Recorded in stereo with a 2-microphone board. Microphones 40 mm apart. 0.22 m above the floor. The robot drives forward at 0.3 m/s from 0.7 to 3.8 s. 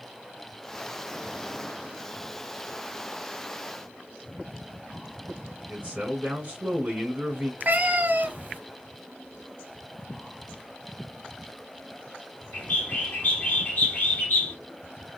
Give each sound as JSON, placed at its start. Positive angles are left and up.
{"t": 5.7, "sound": "a man speaking", "side_deg": -30, "distance_m": 2.0}
{"t": 7.6, "sound": "a cat meowing", "side_deg": -40, "distance_m": 0.7}
{"t": 12.5, "sound": "a bird", "side_deg": 45, "distance_m": 1.5}